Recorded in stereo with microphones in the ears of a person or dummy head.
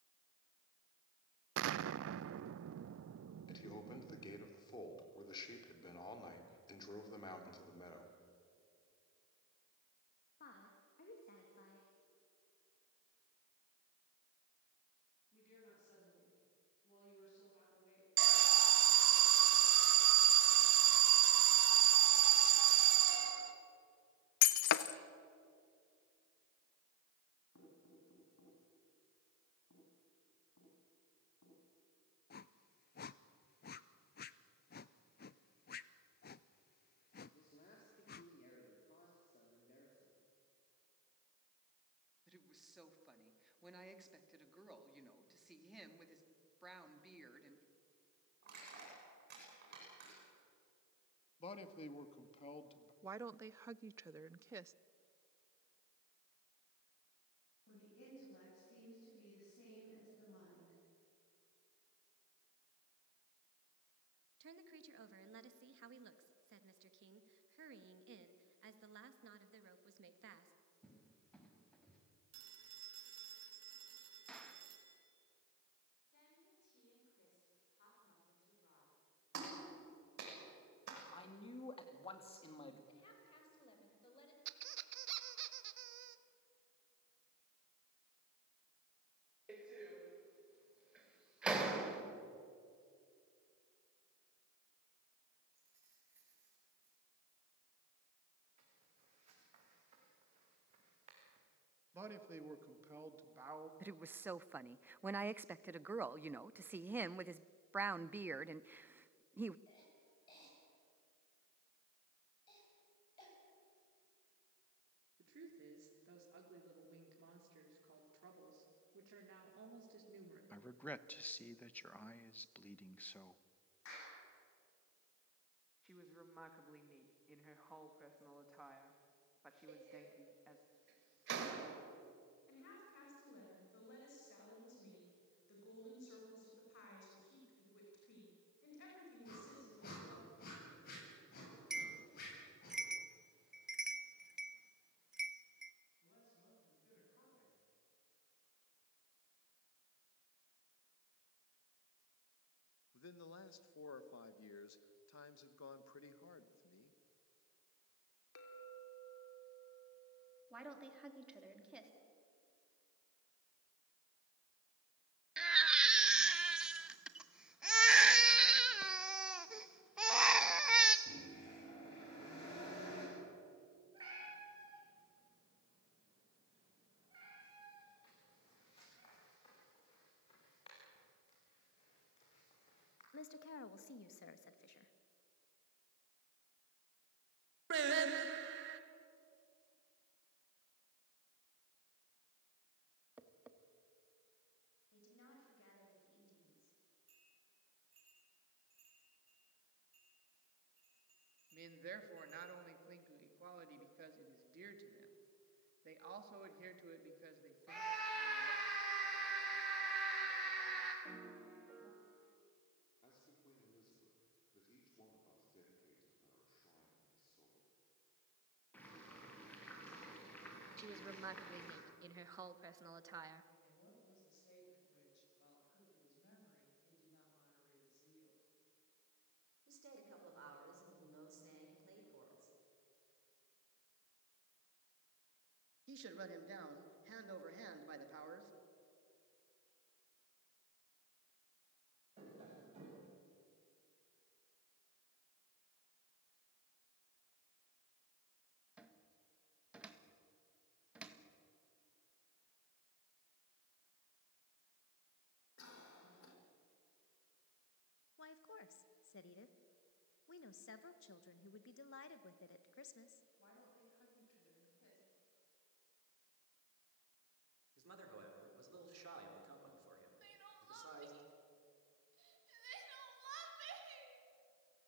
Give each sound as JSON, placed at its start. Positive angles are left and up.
{"t": 1.6, "sound": "an explosion", "side_deg": -75, "distance_m": 0.5}
{"t": 3.5, "sound": "a man speaking", "side_deg": 30, "distance_m": 3.0}
{"t": 10.4, "sound": "a woman speaking", "side_deg": 40, "distance_m": 2.5}
{"t": 15.3, "sound": "a woman speaking", "side_deg": 45, "distance_m": 10.0}
{"t": 18.2, "sound": "an alarm", "side_deg": -70, "distance_m": 2.5}
{"t": 24.4, "sound": "breaking glass", "side_deg": 50, "distance_m": 0.8}
{"t": 27.6, "sound": "knocking", "side_deg": 75, "distance_m": 6.5}
{"t": 32.3, "sound": "a whoosh", "side_deg": 40, "distance_m": 0.6}
{"t": 37.3, "sound": "a man speaking", "side_deg": 50, "distance_m": 4.0}
{"t": 42.3, "sound": "a woman speaking", "side_deg": 5, "distance_m": 2.0}
{"t": 48.4, "sound": "crushing", "side_deg": -60, "distance_m": 10.0}
{"t": 51.4, "sound": "a man speaking", "side_deg": 35, "distance_m": 1.6}
{"t": 53.0, "sound": "a woman speaking", "side_deg": -15, "distance_m": 0.5}
{"t": 57.7, "sound": "a woman speaking", "side_deg": 75, "distance_m": 9.5}
{"t": 64.4, "sound": "a woman speaking", "side_deg": -60, "distance_m": 1.9}
{"t": 70.8, "sound": "a cupboard door", "side_deg": 10, "distance_m": 5.5}
{"t": 72.3, "sound": "a phone ringing", "side_deg": -85, "distance_m": 4.5}
{"t": 74.3, "sound": "a gunshot", "side_deg": -5, "distance_m": 1.6}
{"t": 76.1, "sound": "a woman speaking", "side_deg": 45, "distance_m": 6.0}
{"t": 79.3, "sound": "a clap", "side_deg": -65, "distance_m": 6.0}
{"t": 81.1, "sound": "a man speaking", "side_deg": 20, "distance_m": 2.5}
{"t": 82.9, "sound": "a woman speaking", "side_deg": 35, "distance_m": 5.0}
{"t": 84.5, "sound": "a squeak", "side_deg": -60, "distance_m": 1.5}
{"t": 89.5, "sound": "a door slam", "side_deg": 0, "distance_m": 3.5}
{"t": 95.5, "sound": "keys jangling", "side_deg": -20, "distance_m": 6.0}
{"t": 98.6, "sound": "footsteps", "side_deg": -45, "distance_m": 6.5}
{"t": 101.9, "sound": "a man speaking", "side_deg": -10, "distance_m": 2.0}
{"t": 103.8, "sound": "a woman speaking", "side_deg": -20, "distance_m": 0.5}
{"t": 109.7, "sound": "a cough", "side_deg": 30, "distance_m": 8.5}
{"t": 115.2, "sound": "a woman speaking", "side_deg": -60, "distance_m": 3.5}
{"t": 120.5, "sound": "a man speaking", "side_deg": 15, "distance_m": 0.9}
{"t": 123.8, "sound": "a clap", "side_deg": 60, "distance_m": 10.0}
{"t": 125.8, "sound": "a woman speaking", "side_deg": -10, "distance_m": 1.5}
{"t": 129.7, "sound": "a door slam", "side_deg": -60, "distance_m": 4.0}
{"t": 132.5, "sound": "a woman speaking", "side_deg": 50, "distance_m": 5.5}
{"t": 139.2, "sound": "a whoosh", "side_deg": 60, "distance_m": 8.5}
{"t": 141.7, "sound": "a bell", "side_deg": -10, "distance_m": 0.6}
{"t": 146.0, "sound": "a man speaking", "side_deg": 45, "distance_m": 9.0}
{"t": 152.9, "sound": "a man speaking", "side_deg": 70, "distance_m": 1.1}
{"t": 158.3, "sound": "a clink", "side_deg": 85, "distance_m": 2.5}
{"t": 160.5, "sound": "a woman speaking", "side_deg": 0, "distance_m": 3.5}
{"t": 165.4, "sound": "a baby crying", "side_deg": -10, "distance_m": 0.8}
{"t": 171.1, "sound": "a microwave", "side_deg": 20, "distance_m": 8.5}
{"t": 173.9, "sound": "a cat meowing", "side_deg": -30, "distance_m": 6.0}
{"t": 178.0, "sound": "footsteps", "side_deg": 20, "distance_m": 9.0}
{"t": 183.1, "sound": "a woman speaking", "side_deg": 55, "distance_m": 1.3}
{"t": 187.7, "sound": "singing", "side_deg": -60, "distance_m": 2.0}
{"t": 193.2, "sound": "tapping", "side_deg": -15, "distance_m": 1.2}
{"t": 194.9, "sound": "a woman speaking", "side_deg": 80, "distance_m": 6.5}
{"t": 197.1, "sound": "a bell", "side_deg": -35, "distance_m": 7.0}
{"t": 201.5, "sound": "a man speaking", "side_deg": -45, "distance_m": 2.5}
{"t": 207.7, "sound": "a scream", "side_deg": 5, "distance_m": 9.0}
{"t": 211.0, "sound": "a piano", "side_deg": -5, "distance_m": 2.5}
{"t": 213.0, "sound": "a man speaking", "side_deg": 30, "distance_m": 4.0}
{"t": 218.7, "sound": "boiling", "side_deg": 5, "distance_m": 4.0}
{"t": 220.8, "sound": "a woman speaking", "side_deg": -15, "distance_m": 1.5}
{"t": 223.6, "sound": "a woman speaking", "side_deg": 70, "distance_m": 7.5}
{"t": 229.7, "sound": "a woman speaking", "side_deg": -70, "distance_m": 6.0}
{"t": 235.9, "sound": "a man speaking", "side_deg": -65, "distance_m": 2.5}
{"t": 242.2, "sound": "tapping", "side_deg": -40, "distance_m": 7.0}
{"t": 248.8, "sound": "a cupboard door", "side_deg": -5, "distance_m": 1.9}
{"t": 255.6, "sound": "a cough", "side_deg": 90, "distance_m": 4.5}
{"t": 258.2, "sound": "a woman speaking", "side_deg": 55, "distance_m": 1.4}
{"t": 263.4, "sound": "a woman speaking", "side_deg": 70, "distance_m": 7.5}
{"t": 267.8, "sound": "a man speaking", "side_deg": -85, "distance_m": 4.5}
{"t": 270.2, "sound": "crying", "side_deg": -65, "distance_m": 3.0}